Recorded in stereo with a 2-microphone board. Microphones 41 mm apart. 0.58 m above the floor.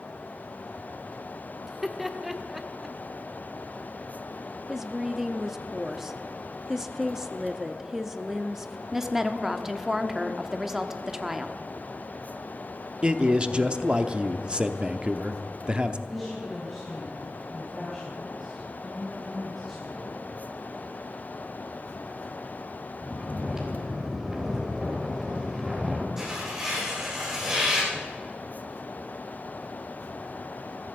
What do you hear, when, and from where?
1.6 s laughter: 5° right (ahead or behind), 1.1 m
4.7 s a woman speaking: 10° right (ahead or behind), 0.7 m
8.9 s a woman speaking: 10° right (ahead or behind), 1.0 m
13.0 s a man speaking: 25° right (ahead or behind), 0.8 m
16.1 s a woman speaking: 5° left (ahead or behind), 4.5 m
23.0 s snoring: 15° right (ahead or behind), 3.5 m
26.2 s tearing paper: 10° right (ahead or behind), 7.5 m